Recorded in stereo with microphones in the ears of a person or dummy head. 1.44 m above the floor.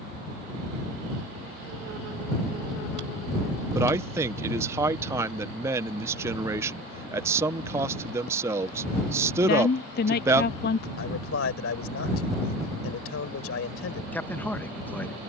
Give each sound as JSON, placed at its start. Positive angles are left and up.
{"t": 3.8, "sound": "a man speaking", "side_deg": -15}
{"t": 9.4, "sound": "a woman speaking", "side_deg": 60}
{"t": 11.0, "sound": "a man speaking", "side_deg": 85}
{"t": 14.1, "sound": "a man speaking", "side_deg": 10}